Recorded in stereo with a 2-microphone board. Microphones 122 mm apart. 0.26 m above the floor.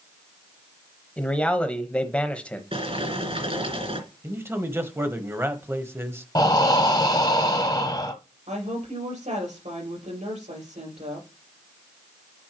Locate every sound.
1.2 s a man speaking: 10° left (ahead or behind), 1.0 m
2.7 s boiling: 55° right (ahead or behind), 3.5 m
4.2 s a man speaking: 20° right (ahead or behind), 0.9 m
6.3 s breathing: 35° left (ahead or behind), 0.8 m
8.5 s a woman speaking: 80° right, 5.5 m